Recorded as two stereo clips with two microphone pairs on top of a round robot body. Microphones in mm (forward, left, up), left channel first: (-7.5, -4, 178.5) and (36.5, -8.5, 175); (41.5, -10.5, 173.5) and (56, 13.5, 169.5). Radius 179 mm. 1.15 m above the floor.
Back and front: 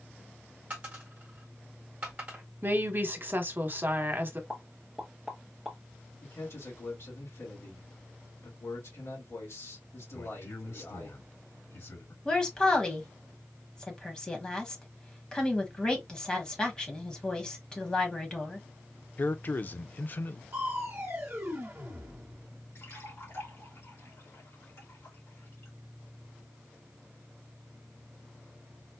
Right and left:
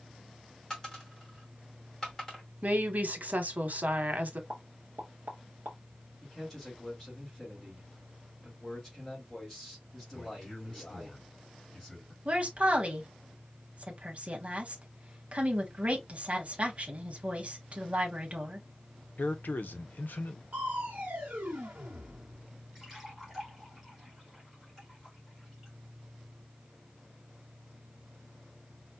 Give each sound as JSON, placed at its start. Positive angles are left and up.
{"t": 0.7, "sound": "a dropped coin", "azimuth_deg": -65, "distance_m": 0.6}
{"t": 2.6, "sound": "a woman speaking", "azimuth_deg": 35, "distance_m": 1.1}
{"t": 4.5, "sound": "a pop", "azimuth_deg": 80, "distance_m": 0.6}
{"t": 6.2, "sound": "a man speaking", "azimuth_deg": 155, "distance_m": 2.5}
{"t": 10.1, "sound": "a man speaking", "azimuth_deg": 160, "distance_m": 3.0}
{"t": 12.2, "sound": "a woman speaking", "azimuth_deg": 100, "distance_m": 1.0}
{"t": 19.2, "sound": "a man speaking", "azimuth_deg": -135, "distance_m": 0.5}
{"t": 20.5, "sound": "crushing", "azimuth_deg": 25, "distance_m": 1.2}
{"t": 22.8, "sound": "a splash", "azimuth_deg": 145, "distance_m": 2.0}